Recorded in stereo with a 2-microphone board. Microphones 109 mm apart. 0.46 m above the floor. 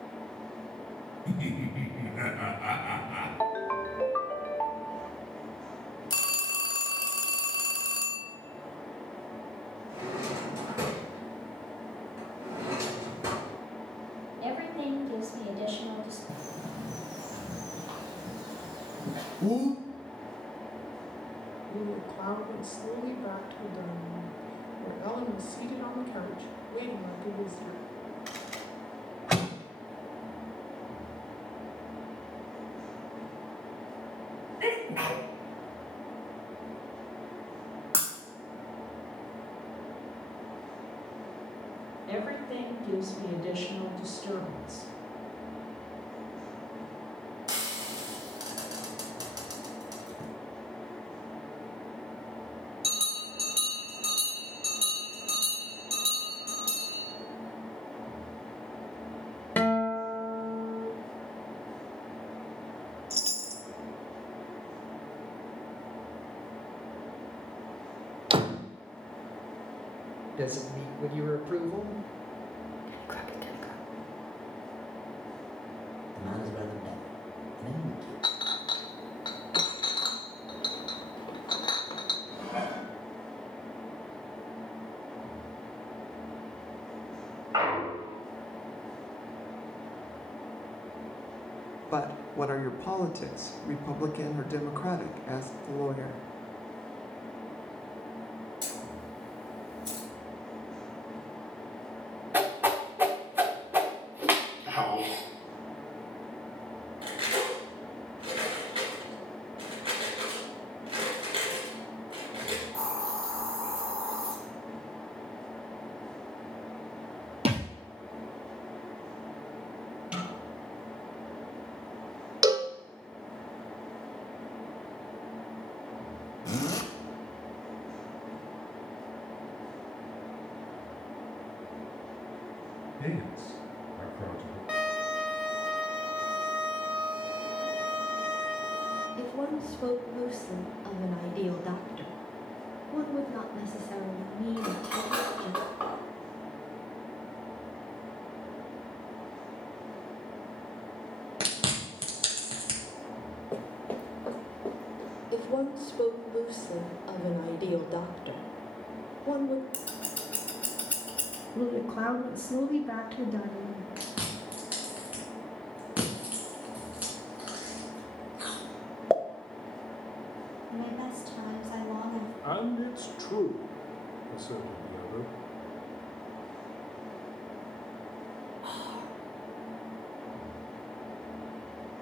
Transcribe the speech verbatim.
Everything gives me additional discomfort. Who? Cloud went slowly back to the dining room, where Ellen was seated on the couch, waiting like a visitor. Everything gives me additional disturbance. Does it meet with your approval? Can you clap it, can you clap? The man is rather deaf. Thank you. But what are your politics, Republican or Democratic? Asked the lawyer. Dance, I cried to her. If one spoke loosely of an ideal doctor, one would not necessarily mean a Christian. If one spoke loosely of an ideal doctor, one would... Julia Cloud went slowly back to the dining room. In my best times, I long after... And it's true, asserted the other.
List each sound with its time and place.
1.2 s laughter: centre (ahead or behind), 4 m
3.4 s a ringtone: 20° left (ahead or behind), 0.5 m
6.1 s a phone ringing: 40° left (ahead or behind), 1.2 m
9.9 s a drawer: 25° right (ahead or behind), 5 m
14.4 s a woman speaking: 65° right (ahead or behind), 3 m
16.3 s a bird: 40° right (ahead or behind), 1.8 m
21.7 s a woman speaking: 50° left (ahead or behind), 1.2 m
28.3 s a rattle: 5° left (ahead or behind), 3 m
34.6 s a sneeze: 20° right (ahead or behind), 3.5 m
37.9 s breaking glass: 20° right (ahead or behind), 5 m
42.1 s a woman speaking: centre (ahead or behind), 2.5 m
47.5 s frying: 40° right (ahead or behind), 1.7 m
52.8 s a bell: 60° right (ahead or behind), 2 m
59.6 s a guitar: 15° left (ahead or behind), 1.0 m
63.1 s a chime: 75° right (ahead or behind), 0.6 m
68.3 s a door slam: 55° right (ahead or behind), 0.6 m
70.4 s a man speaking: 15° right (ahead or behind), 1.3 m
72.9 s whispering: 20° left (ahead or behind), 1.0 m
76.2 s a man speaking: 5° right (ahead or behind), 2.5 m
78.2 s a clink: 45° left (ahead or behind), 0.6 m
82.3 s dishes clattering: 10° left (ahead or behind), 3 m
87.5 s a clunk: 35° right (ahead or behind), 1.9 m
91.9 s a woman speaking: 20° left (ahead or behind), 0.8 m
98.6 s a camera shutter: 45° right (ahead or behind), 3 m
102.3 s a whoosh: 20° right (ahead or behind), 1.2 m
107.0 s cutlery clinking: 50° right (ahead or behind), 3.5 m
112.7 s a hiss: 10° left (ahead or behind), 4 m
117.5 s a thud: 65° right (ahead or behind), 1.7 m
120.1 s a snare drum: 10° right (ahead or behind), 2.5 m
122.4 s a cowbell: 35° right (ahead or behind), 0.5 m
126.5 s a zipper: 35° left (ahead or behind), 0.9 m
133.0 s a man speaking: 15° left (ahead or behind), 3 m
134.7 s a violin: 10° right (ahead or behind), 1.5 m
139.2 s a woman speaking: 10° left (ahead or behind), 1.2 m
144.6 s cutlery clinking: 15° right (ahead or behind), 3 m
151.4 s chewing: 55° right (ahead or behind), 1.8 m
153.5 s footsteps: 15° left (ahead or behind), 0.6 m
155.3 s a woman speaking: 45° left (ahead or behind), 1.1 m
159.7 s scissors: 15° left (ahead or behind), 1.3 m
161.6 s a woman speaking: 10° left (ahead or behind), 1.0 m
164.0 s chewing: 15° right (ahead or behind), 2.5 m
169.1 s a pop: 5° left (ahead or behind), 0.8 m
170.7 s a woman speaking: 50° right (ahead or behind), 3 m
172.4 s a man speaking: 40° left (ahead or behind), 0.9 m
178.6 s whispering: 60° right (ahead or behind), 3 m